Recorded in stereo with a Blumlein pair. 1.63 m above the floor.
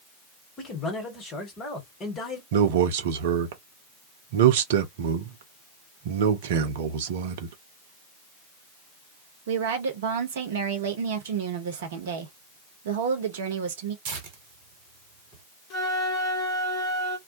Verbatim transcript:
We can run out of the shark's mouth and dive. No voice was heard. No step moved. No candle was lighted. We arrived at Bon Saint Mary late in the afternoon of the second day. The whole of the journey was to meet...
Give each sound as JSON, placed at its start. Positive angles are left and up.
{"t": 0.6, "sound": "a man speaking", "azimuth_deg": 20, "distance_m": 1.3}
{"t": 2.5, "sound": "a man speaking", "azimuth_deg": -55, "distance_m": 0.6}
{"t": 9.5, "sound": "a woman speaking", "azimuth_deg": -55, "distance_m": 0.8}
{"t": 14.1, "sound": "tearing paper", "azimuth_deg": -45, "distance_m": 1.2}
{"t": 15.7, "sound": "a flute", "azimuth_deg": 40, "distance_m": 1.0}